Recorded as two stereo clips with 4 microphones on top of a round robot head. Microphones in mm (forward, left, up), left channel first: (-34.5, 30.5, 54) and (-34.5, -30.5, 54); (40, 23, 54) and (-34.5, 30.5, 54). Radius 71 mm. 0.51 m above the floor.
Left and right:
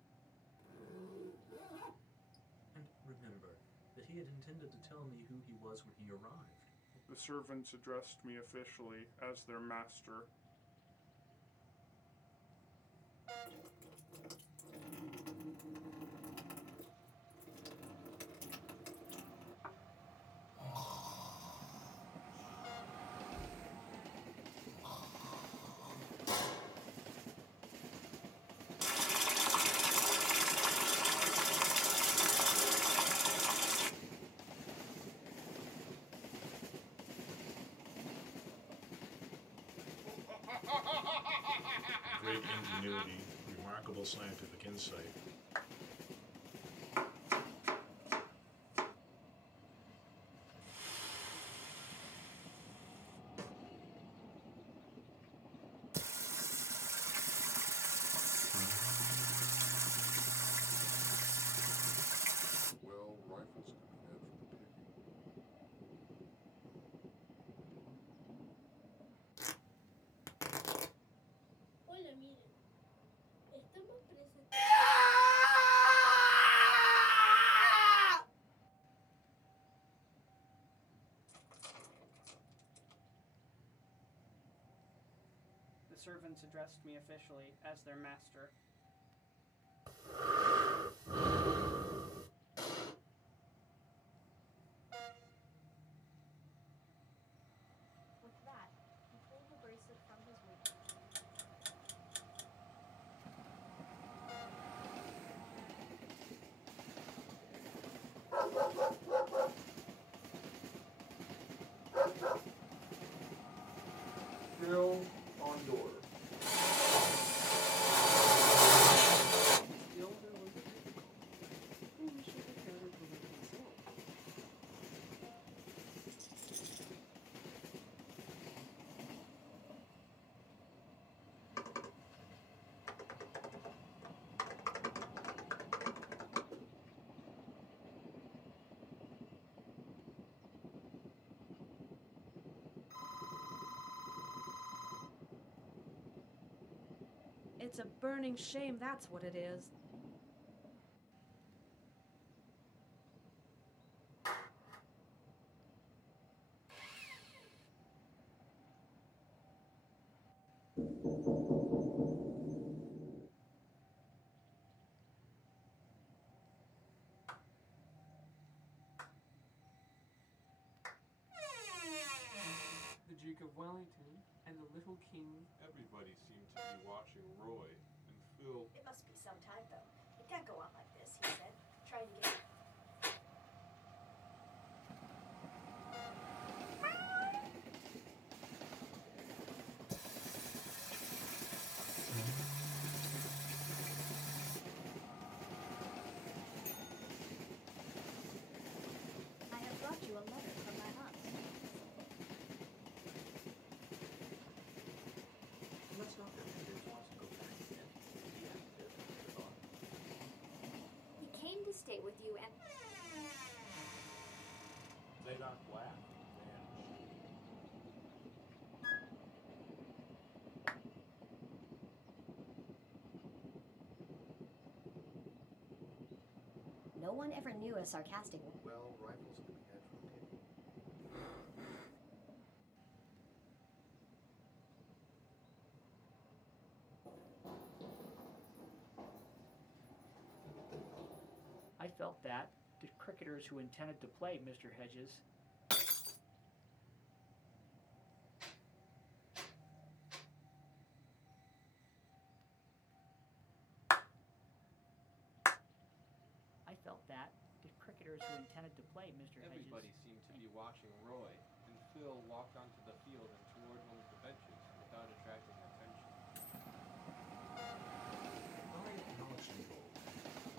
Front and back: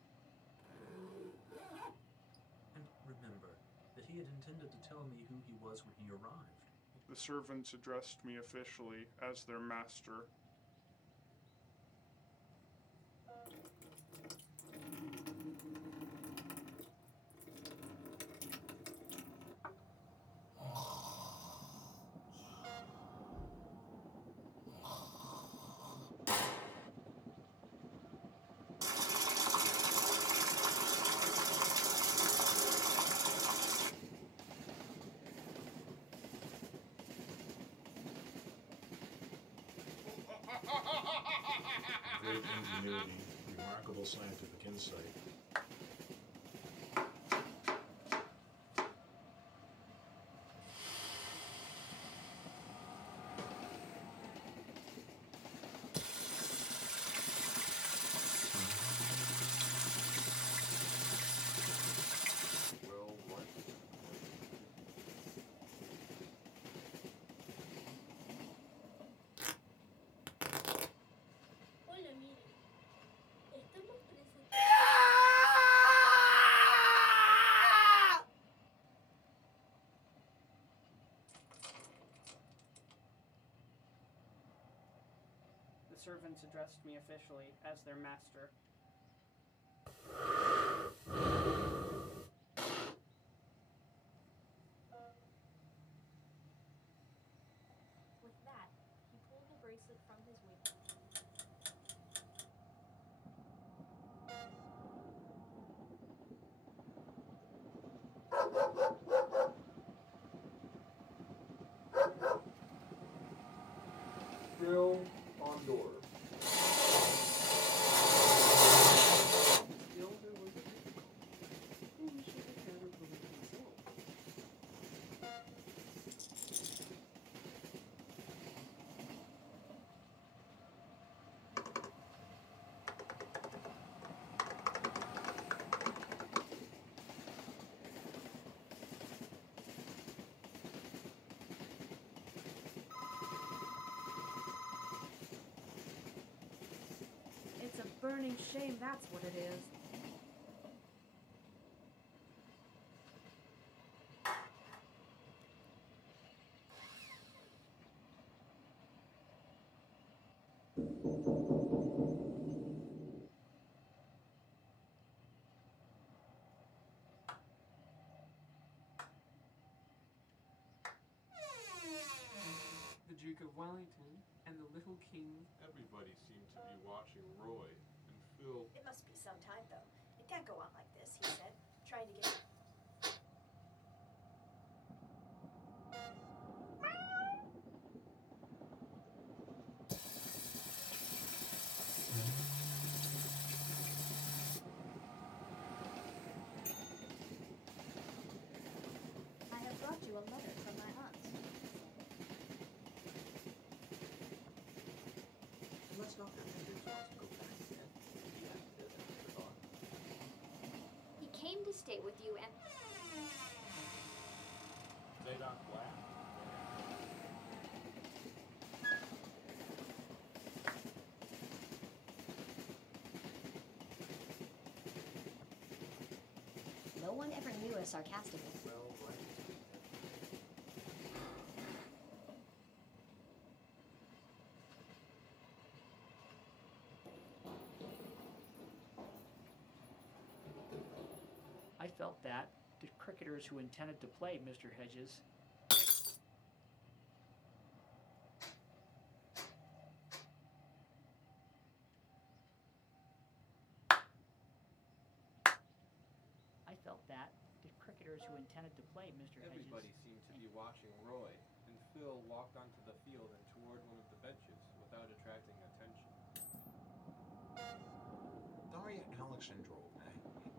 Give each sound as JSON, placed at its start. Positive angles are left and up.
{"t": 0.6, "sound": "a zipper", "azimuth_deg": 90, "distance_m": 0.9}
{"t": 2.7, "sound": "a man speaking", "azimuth_deg": 40, "distance_m": 3.0}
{"t": 7.1, "sound": "a man speaking", "azimuth_deg": 70, "distance_m": 0.8}
{"t": 13.4, "sound": "dripping", "azimuth_deg": 25, "distance_m": 2.0}
{"t": 19.6, "sound": "snoring", "azimuth_deg": 20, "distance_m": 2.5}
{"t": 26.3, "sound": "a gunshot", "azimuth_deg": 60, "distance_m": 1.0}
{"t": 28.8, "sound": "boiling", "azimuth_deg": -175, "distance_m": 0.9}
{"t": 40.0, "sound": "laughter", "azimuth_deg": -90, "distance_m": 0.8}
{"t": 42.0, "sound": "a man speaking", "azimuth_deg": -165, "distance_m": 1.4}
{"t": 45.5, "sound": "a clap", "azimuth_deg": 80, "distance_m": 0.8}
{"t": 47.0, "sound": "chopping", "azimuth_deg": -90, "distance_m": 1.2}
{"t": 50.6, "sound": "a splash", "azimuth_deg": -125, "distance_m": 1.6}
{"t": 53.4, "sound": "a snare drum", "azimuth_deg": -65, "distance_m": 1.4}
{"t": 55.9, "sound": "singing", "azimuth_deg": -110, "distance_m": 0.6}
{"t": 62.8, "sound": "a man speaking", "azimuth_deg": 25, "distance_m": 1.2}
{"t": 69.4, "sound": "tearing paper", "azimuth_deg": 105, "distance_m": 0.8}
{"t": 71.9, "sound": "a child speaking", "azimuth_deg": 55, "distance_m": 2.5}
{"t": 74.5, "sound": "a scream", "azimuth_deg": 40, "distance_m": 1.1}
{"t": 81.3, "sound": "a rattle", "azimuth_deg": 65, "distance_m": 2.5}
{"t": 85.9, "sound": "a man speaking", "azimuth_deg": -35, "distance_m": 1.0}
{"t": 89.9, "sound": "breathing", "azimuth_deg": -95, "distance_m": 1.1}
{"t": 92.6, "sound": "an explosion", "azimuth_deg": 70, "distance_m": 1.3}
{"t": 98.2, "sound": "a woman speaking", "azimuth_deg": 55, "distance_m": 1.9}
{"t": 100.7, "sound": "ticking", "azimuth_deg": -145, "distance_m": 1.2}
{"t": 108.3, "sound": "a dog barking", "azimuth_deg": 45, "distance_m": 1.8}
{"t": 114.6, "sound": "a drill", "azimuth_deg": 30, "distance_m": 2.0}
{"t": 119.7, "sound": "a woman speaking", "azimuth_deg": -145, "distance_m": 1.1}
{"t": 123.9, "sound": "tapping", "azimuth_deg": 25, "distance_m": 2.5}
{"t": 126.1, "sound": "a rattle", "azimuth_deg": -10, "distance_m": 0.5}
{"t": 131.6, "sound": "typing on a keyboard", "azimuth_deg": 40, "distance_m": 0.7}
{"t": 136.5, "sound": "a whoosh", "azimuth_deg": -50, "distance_m": 0.6}
{"t": 142.9, "sound": "a phone ringing", "azimuth_deg": 50, "distance_m": 1.4}
{"t": 147.6, "sound": "a woman speaking", "azimuth_deg": -165, "distance_m": 0.7}
{"t": 154.2, "sound": "a clap", "azimuth_deg": 60, "distance_m": 2.5}
{"t": 156.7, "sound": "sawing", "azimuth_deg": -175, "distance_m": 1.2}
{"t": 160.8, "sound": "knocking", "azimuth_deg": 75, "distance_m": 1.7}
{"t": 167.3, "sound": "a clap", "azimuth_deg": 45, "distance_m": 2.5}
{"t": 171.3, "sound": "a squeak", "azimuth_deg": -135, "distance_m": 0.9}
{"t": 173.1, "sound": "a woman speaking", "azimuth_deg": 45, "distance_m": 2.5}
{"t": 175.6, "sound": "a man speaking", "azimuth_deg": -90, "distance_m": 1.7}
{"t": 178.7, "sound": "a woman speaking", "azimuth_deg": 30, "distance_m": 2.5}
{"t": 181.2, "sound": "a whoosh", "azimuth_deg": 150, "distance_m": 0.6}
{"t": 186.8, "sound": "a cat meowing", "azimuth_deg": -120, "distance_m": 0.6}
{"t": 189.9, "sound": "singing", "azimuth_deg": 5, "distance_m": 1.3}
{"t": 196.6, "sound": "a bell", "azimuth_deg": 45, "distance_m": 2.0}
{"t": 199.5, "sound": "a woman speaking", "azimuth_deg": 0, "distance_m": 0.9}
{"t": 205.9, "sound": "a man speaking", "azimuth_deg": -30, "distance_m": 1.2}
{"t": 211.2, "sound": "a woman speaking", "azimuth_deg": 105, "distance_m": 1.0}
{"t": 212.6, "sound": "a squeak", "azimuth_deg": 15, "distance_m": 1.6}
{"t": 215.2, "sound": "a man speaking", "azimuth_deg": 35, "distance_m": 2.5}
{"t": 218.8, "sound": "a flute", "azimuth_deg": 35, "distance_m": 1.6}
{"t": 220.7, "sound": "a clap", "azimuth_deg": 145, "distance_m": 0.6}
{"t": 226.9, "sound": "a woman speaking", "azimuth_deg": -80, "distance_m": 1.0}
{"t": 228.6, "sound": "a man speaking", "azimuth_deg": 25, "distance_m": 1.9}
{"t": 231.0, "sound": "breathing", "azimuth_deg": 60, "distance_m": 2.5}
{"t": 237.1, "sound": "running footsteps", "azimuth_deg": 115, "distance_m": 0.5}
{"t": 241.8, "sound": "a man speaking", "azimuth_deg": 70, "distance_m": 1.0}
{"t": 245.7, "sound": "breaking glass", "azimuth_deg": 15, "distance_m": 0.6}
{"t": 248.4, "sound": "a whoosh", "azimuth_deg": -15, "distance_m": 0.7}
{"t": 253.9, "sound": "a clap", "azimuth_deg": 70, "distance_m": 0.6}
{"t": 256.7, "sound": "a man speaking", "azimuth_deg": -125, "distance_m": 0.7}
{"t": 259.4, "sound": "a man speaking", "azimuth_deg": -35, "distance_m": 0.9}
{"t": 266.4, "sound": "a dropped coin", "azimuth_deg": 35, "distance_m": 2.0}
{"t": 268.7, "sound": "a man speaking", "azimuth_deg": 75, "distance_m": 1.4}